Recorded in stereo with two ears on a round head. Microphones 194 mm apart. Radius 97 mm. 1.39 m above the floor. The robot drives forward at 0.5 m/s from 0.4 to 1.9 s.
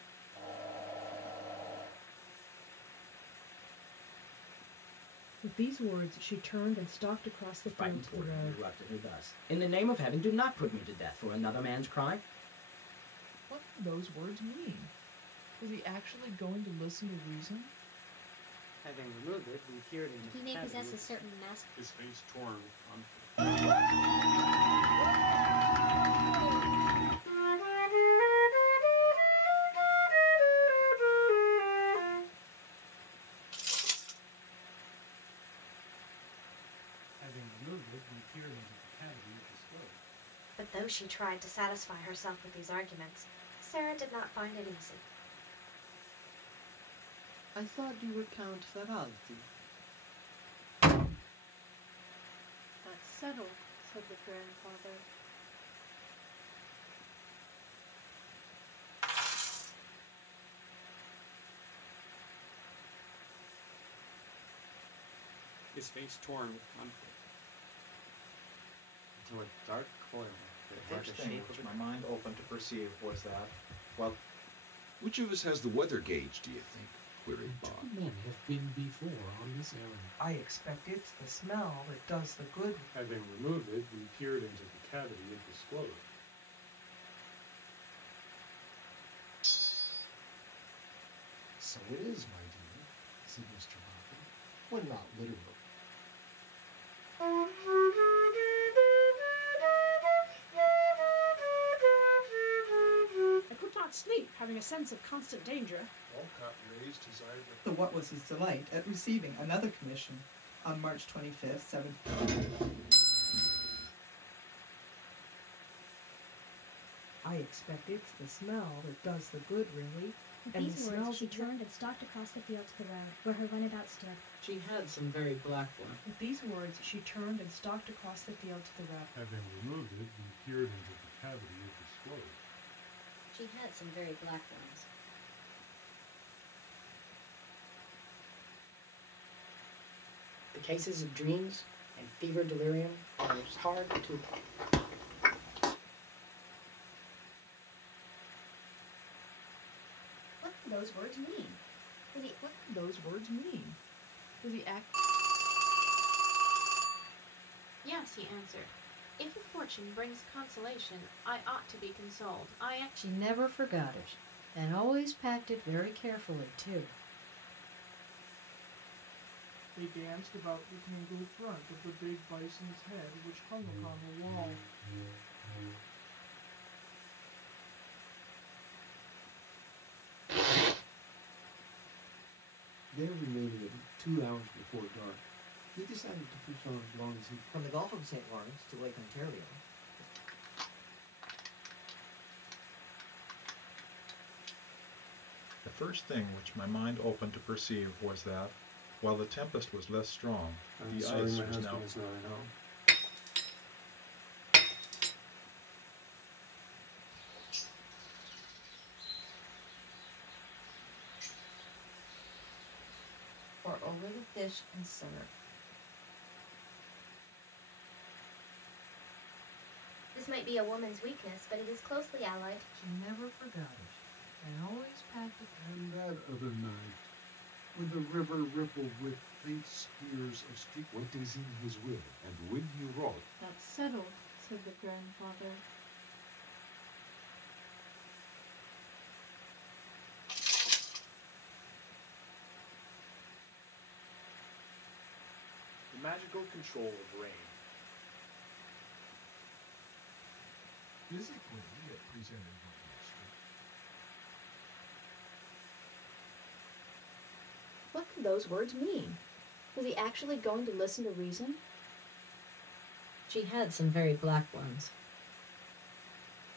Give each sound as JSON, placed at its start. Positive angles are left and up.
{"t": 5.4, "sound": "a woman speaking", "side_deg": 55, "distance_m": 0.5}
{"t": 7.7, "sound": "a man speaking", "side_deg": 60, "distance_m": 0.6}
{"t": 13.5, "sound": "a woman speaking", "side_deg": -40, "distance_m": 0.5}
{"t": 18.8, "sound": "a man speaking", "side_deg": 5, "distance_m": 0.5}
{"t": 20.2, "sound": "a woman speaking", "side_deg": 25, "distance_m": 0.5}
{"t": 21.8, "sound": "a man speaking", "side_deg": 35, "distance_m": 1.0}
{"t": 23.4, "sound": "a clap", "side_deg": -60, "distance_m": 0.7}
{"t": 27.3, "sound": "a flute", "side_deg": 45, "distance_m": 0.6}
{"t": 33.5, "sound": "crumpling", "side_deg": 5, "distance_m": 1.8}
{"t": 37.2, "sound": "a man speaking", "side_deg": -35, "distance_m": 1.6}
{"t": 40.6, "sound": "a woman speaking", "side_deg": 25, "distance_m": 1.6}
{"t": 47.5, "sound": "a woman speaking", "side_deg": -20, "distance_m": 0.7}
{"t": 50.8, "sound": "a door slam", "side_deg": -30, "distance_m": 1.2}
{"t": 52.8, "sound": "a woman speaking", "side_deg": -10, "distance_m": 0.9}
{"t": 59.0, "sound": "a dropped coin", "side_deg": -15, "distance_m": 1.3}
{"t": 65.8, "sound": "a man speaking", "side_deg": 30, "distance_m": 0.6}
{"t": 69.2, "sound": "a man speaking", "side_deg": -35, "distance_m": 0.8}
{"t": 70.8, "sound": "a man speaking", "side_deg": 0, "distance_m": 1.3}
{"t": 73.1, "sound": "tapping", "side_deg": -40, "distance_m": 1.2}
{"t": 75.0, "sound": "a man speaking", "side_deg": -50, "distance_m": 0.6}
{"t": 77.4, "sound": "a man speaking", "side_deg": -40, "distance_m": 1.4}
{"t": 80.2, "sound": "a woman speaking", "side_deg": 10, "distance_m": 2.0}
{"t": 82.9, "sound": "a man speaking", "side_deg": -25, "distance_m": 1.0}
{"t": 89.4, "sound": "a bell", "side_deg": -5, "distance_m": 1.6}
{"t": 91.6, "sound": "a man speaking", "side_deg": -25, "distance_m": 1.4}
{"t": 97.2, "sound": "a flute", "side_deg": -35, "distance_m": 0.5}
{"t": 103.5, "sound": "a woman speaking", "side_deg": 30, "distance_m": 0.6}
{"t": 106.1, "sound": "a man speaking", "side_deg": 15, "distance_m": 1.7}
{"t": 107.7, "sound": "a woman speaking", "side_deg": -30, "distance_m": 1.6}
{"t": 112.0, "sound": "a doorbell", "side_deg": -20, "distance_m": 0.5}
{"t": 117.2, "sound": "a woman speaking", "side_deg": 40, "distance_m": 0.8}
{"t": 120.5, "sound": "a woman speaking", "side_deg": 65, "distance_m": 0.6}
{"t": 124.4, "sound": "a woman speaking", "side_deg": 20, "distance_m": 1.3}
{"t": 126.0, "sound": "a woman speaking", "side_deg": -10, "distance_m": 1.7}
{"t": 129.2, "sound": "a man speaking", "side_deg": -20, "distance_m": 0.5}
{"t": 133.3, "sound": "a woman speaking", "side_deg": 35, "distance_m": 1.5}
{"t": 140.5, "sound": "a man speaking", "side_deg": -15, "distance_m": 1.1}
{"t": 143.2, "sound": "chewing", "side_deg": 15, "distance_m": 1.6}
{"t": 144.7, "sound": "an explosion", "side_deg": 0, "distance_m": 0.7}
{"t": 150.4, "sound": "a woman speaking", "side_deg": 40, "distance_m": 1.4}
{"t": 152.4, "sound": "a woman speaking", "side_deg": 40, "distance_m": 0.8}
{"t": 154.9, "sound": "a phone ringing", "side_deg": -15, "distance_m": 0.6}
{"t": 157.8, "sound": "a woman speaking", "side_deg": 20, "distance_m": 1.5}
{"t": 163.0, "sound": "a woman speaking", "side_deg": -40, "distance_m": 0.9}
{"t": 169.8, "sound": "a woman speaking", "side_deg": -65, "distance_m": 0.8}
{"t": 173.6, "sound": "a whoosh", "side_deg": -30, "distance_m": 1.8}
{"t": 180.3, "sound": "a zipper", "side_deg": -55, "distance_m": 0.5}
{"t": 182.9, "sound": "a man speaking", "side_deg": -35, "distance_m": 1.3}
{"t": 187.5, "sound": "a man speaking", "side_deg": -25, "distance_m": 1.4}
{"t": 190.2, "sound": "crushing", "side_deg": 0, "distance_m": 0.8}
{"t": 195.7, "sound": "a man speaking", "side_deg": 60, "distance_m": 0.9}
{"t": 200.8, "sound": "a man speaking", "side_deg": -20, "distance_m": 0.8}
{"t": 202.9, "sound": "breaking glass", "side_deg": -35, "distance_m": 0.7}
{"t": 207.1, "sound": "a bird", "side_deg": 30, "distance_m": 1.4}
{"t": 213.6, "sound": "a woman speaking", "side_deg": 15, "distance_m": 1.8}
{"t": 220.2, "sound": "a woman speaking", "side_deg": 15, "distance_m": 1.7}
{"t": 222.7, "sound": "a woman speaking", "side_deg": 10, "distance_m": 2.0}
{"t": 225.5, "sound": "a man speaking", "side_deg": -30, "distance_m": 1.4}
{"t": 230.9, "sound": "a man speaking", "side_deg": -25, "distance_m": 0.9}
{"t": 233.4, "sound": "a woman speaking", "side_deg": -40, "distance_m": 0.7}
{"t": 240.3, "sound": "crumpling", "side_deg": 20, "distance_m": 1.3}
{"t": 245.9, "sound": "a man speaking", "side_deg": -20, "distance_m": 0.9}
{"t": 251.1, "sound": "a man speaking", "side_deg": 10, "distance_m": 2.0}
{"t": 257.9, "sound": "a woman speaking", "side_deg": 0, "distance_m": 1.6}
{"t": 263.3, "sound": "a woman speaking", "side_deg": -15, "distance_m": 1.5}